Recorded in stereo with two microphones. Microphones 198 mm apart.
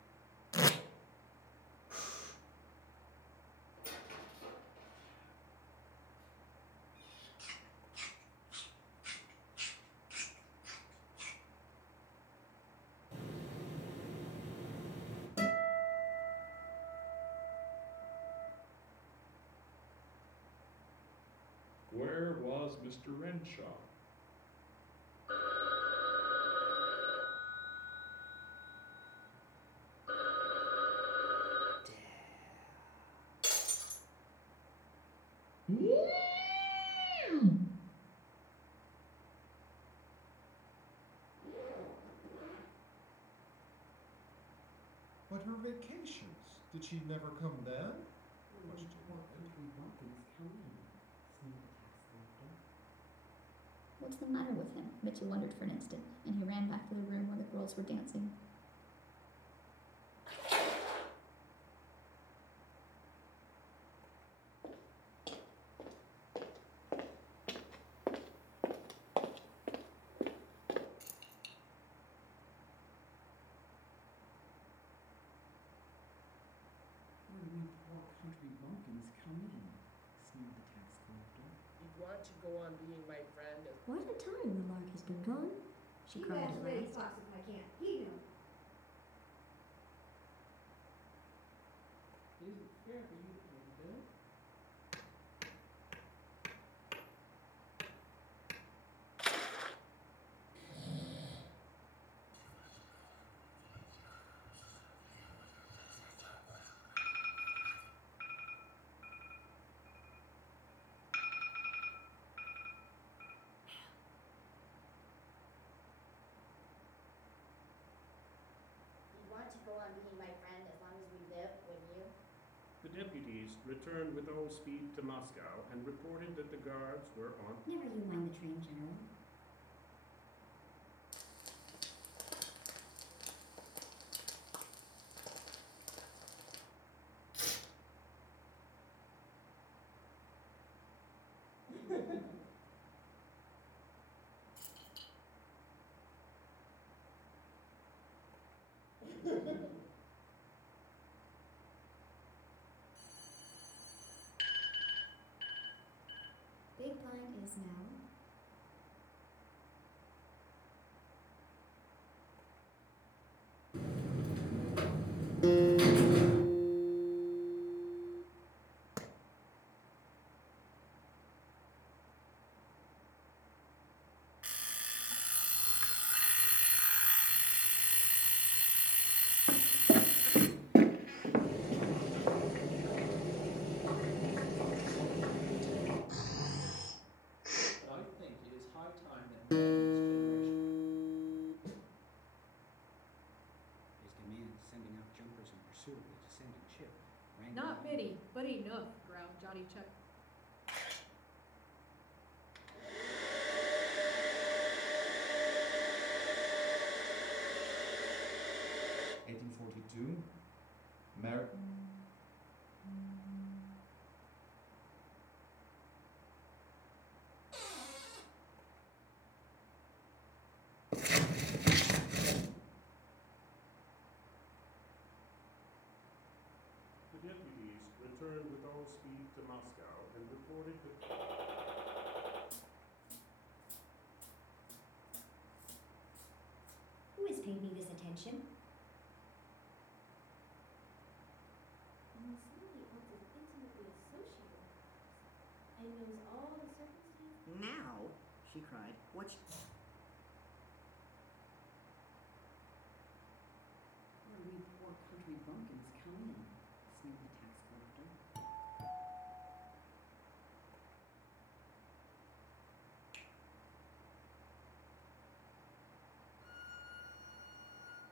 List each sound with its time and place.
0.5 s tape being pulled: 20° left (ahead or behind), 0.5 m
1.9 s breathing: 5° right (ahead or behind), 3.5 m
3.8 s a squeak: 45° left (ahead or behind), 2.5 m
7.4 s chewing: 10° right (ahead or behind), 4.5 m
13.1 s a hiss: 35° right (ahead or behind), 3.5 m
15.4 s a guitar: 10° right (ahead or behind), 4 m
21.9 s a man speaking: 50° left (ahead or behind), 2 m
25.3 s a phone ringing: 15° right (ahead or behind), 3.5 m
31.8 s whispering: 30° right (ahead or behind), 2.5 m
33.4 s breaking glass: 25° left (ahead or behind), 5.5 m
35.7 s a scream: 30° left (ahead or behind), 2 m
41.4 s a zipper: 25° left (ahead or behind), 2 m
45.3 s a man speaking: 30° right (ahead or behind), 1.3 m
48.5 s a woman speaking: 35° right (ahead or behind), 3 m
54.0 s a woman speaking: 25° left (ahead or behind), 1.5 m
60.3 s a splash: 25° right (ahead or behind), 4.5 m
64.6 s footsteps: 25° left (ahead or behind), 2.5 m; by 70.9 s 80° right, 1.0 m
71.0 s keys jangling: 55° right (ahead or behind), 1.7 m
77.3 s a woman speaking: 45° left (ahead or behind), 2.0 m
81.8 s a woman speaking: centre (ahead or behind), 1.5 m
83.9 s a woman speaking: centre (ahead or behind), 1.1 m
86.2 s a woman speaking: 30° left (ahead or behind), 3.5 m
92.4 s a woman speaking: 15° left (ahead or behind), 3.5 m
94.9 s hammering: 30° right (ahead or behind), 1.5 m
99.2 s a splash: 5° left (ahead or behind), 0.7 m
100.5 s snoring: 45° right (ahead or behind), 3.5 m
102.3 s whispering: 10° left (ahead or behind), 1.7 m
107.0 s an alarm: 15° left (ahead or behind), 2.5 m
113.7 s whispering: 5° right (ahead or behind), 1.2 m
119.1 s a woman speaking: 15° right (ahead or behind), 5.5 m
122.8 s a man speaking: 10° right (ahead or behind), 2 m
127.7 s a woman speaking: 65° left (ahead or behind), 2.5 m
131.1 s frying: 25° left (ahead or behind), 1.2 m
137.3 s tearing paper: 75° left (ahead or behind), 1.7 m
141.7 s laughter: 10° left (ahead or behind), 5.5 m
144.6 s keys jangling: 45° left (ahead or behind), 4 m
149.0 s laughter: 50° left (ahead or behind), 4 m
152.9 s a bell: 20° right (ahead or behind), 4 m
154.4 s an alarm: 45° left (ahead or behind), 3.5 m
156.8 s a woman speaking: 25° right (ahead or behind), 1.7 m
163.7 s a buzzer: 25° right (ahead or behind), 2 m
165.4 s a guitar: 20° left (ahead or behind), 0.9 m
169.0 s a clap: 15° right (ahead or behind), 0.8 m
174.4 s an alarm clock: 5° right (ahead or behind), 0.6 m
179.5 s footsteps: 75° right (ahead or behind), 0.7 m; by 182.3 s 30° right (ahead or behind), 1.5 m
181.3 s boiling: 45° left (ahead or behind), 4 m
186.1 s snoring: 85° left, 1.7 m
187.8 s a man speaking: 30° left (ahead or behind), 5 m
189.5 s a guitar: 20° left (ahead or behind), 0.6 m
191.7 s a snare drum: 50° left (ahead or behind), 4 m
194.0 s a man speaking: 5° right (ahead or behind), 1.9 m
197.5 s a woman speaking: 10° right (ahead or behind), 1.5 m
200.7 s a camera shutter: 30° left (ahead or behind), 3.5 m
202.6 s a hair dryer: centre (ahead or behind), 1.9 m
209.2 s a man speaking: 40° right (ahead or behind), 3 m
211.5 s a phone buzzing: 35° left (ahead or behind), 2 m
217.5 s a cupboard door: centre (ahead or behind), 3.5 m
220.9 s scissors: 60° right (ahead or behind), 1.1 m
227.1 s a man speaking: 10° left (ahead or behind), 3.5 m
231.0 s a gunshot: 35° right (ahead or behind), 3.5 m
232.5 s a dropped coin: 25° right (ahead or behind), 3 m
237.2 s a woman speaking: 5° right (ahead or behind), 4 m
242.1 s a woman speaking: 10° right (ahead or behind), 5.5 m
247.5 s a man speaking: 10° left (ahead or behind), 1.1 m
249.5 s chopping: 30° left (ahead or behind), 3.5 m
254.2 s a woman speaking: 50° left (ahead or behind), 2.5 m
258.4 s a doorbell: 5° right (ahead or behind), 1.9 m
263.1 s a finger snap: 30° right (ahead or behind), 2.5 m
266.4 s a violin: 45° left (ahead or behind), 4 m